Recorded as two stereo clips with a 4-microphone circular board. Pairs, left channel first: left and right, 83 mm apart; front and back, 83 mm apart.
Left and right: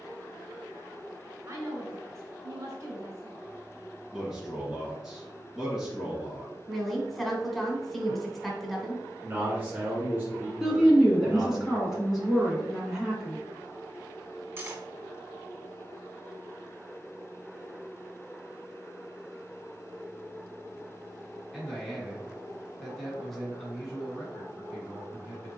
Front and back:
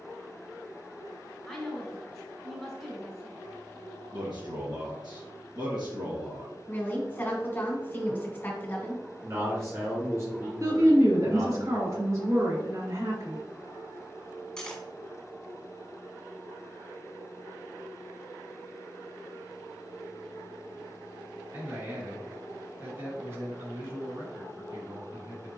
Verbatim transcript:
I know what it is. You must do as I say. Let us draw lots. Let us draw lots. Really? Said Uncle John, seeing it was expected of him. Not a sound was to be heard. Sylvia knew that Not Missus Carleton was worried and unhappy. And I added that that was an unusual record for people who had been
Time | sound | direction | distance
1.5 | a woman speaking | 85° right | 2.0 m
4.1 | a man speaking | 175° right | 1.9 m
6.7 | a woman speaking | 5° left | 1.1 m
9.2 | a man speaking | 145° right | 1.9 m
10.6 | a woman speaking | 175° right | 2.0 m
14.6 | cutlery clinking | 75° right | 0.8 m
21.5 | a man speaking | 170° left | 1.7 m